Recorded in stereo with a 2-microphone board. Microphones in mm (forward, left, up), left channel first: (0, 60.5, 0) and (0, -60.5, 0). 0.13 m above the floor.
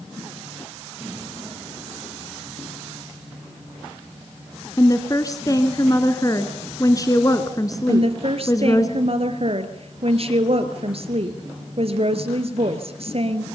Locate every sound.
4.8 s a woman speaking: 30° left (ahead or behind), 1.2 m
7.9 s a woman speaking: 55° right (ahead or behind), 2.0 m